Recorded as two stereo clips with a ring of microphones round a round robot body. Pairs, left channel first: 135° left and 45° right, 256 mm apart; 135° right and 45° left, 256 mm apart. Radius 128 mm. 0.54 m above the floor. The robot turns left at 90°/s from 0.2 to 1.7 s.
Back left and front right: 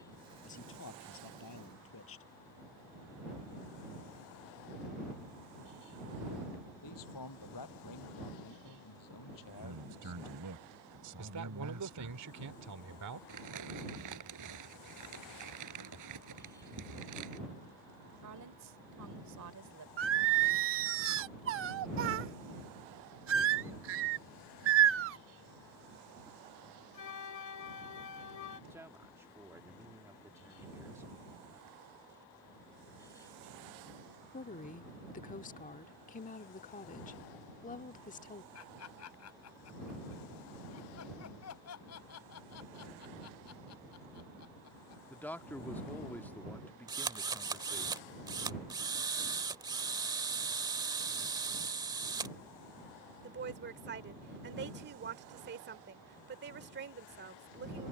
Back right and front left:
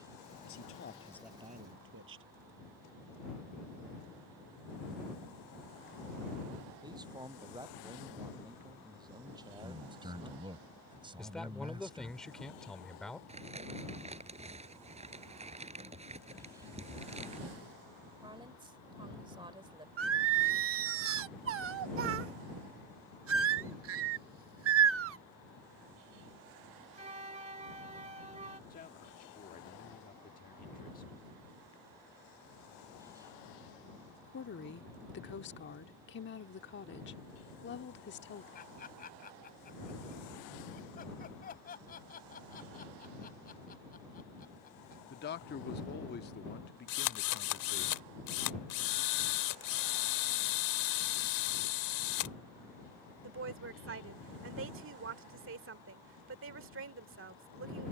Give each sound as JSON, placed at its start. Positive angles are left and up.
{"t": 0.4, "sound": "a man speaking", "azimuth_deg": -155}
{"t": 6.8, "sound": "a man speaking", "azimuth_deg": 120}
{"t": 9.5, "sound": "a man speaking", "azimuth_deg": -25}
{"t": 11.2, "sound": "a man speaking", "azimuth_deg": -45}
{"t": 13.3, "sound": "crumpling", "azimuth_deg": -25}
{"t": 18.2, "sound": "a woman speaking", "azimuth_deg": -25}
{"t": 20.0, "sound": "singing", "azimuth_deg": 0}
{"t": 26.9, "sound": "a flute", "azimuth_deg": 110}
{"t": 28.7, "sound": "a man speaking", "azimuth_deg": -115}
{"t": 34.3, "sound": "a woman speaking", "azimuth_deg": -170}
{"t": 38.5, "sound": "laughter", "azimuth_deg": 165}
{"t": 45.1, "sound": "a man speaking", "azimuth_deg": -145}
{"t": 46.9, "sound": "a drill", "azimuth_deg": -120}
{"t": 53.2, "sound": "a woman speaking", "azimuth_deg": 5}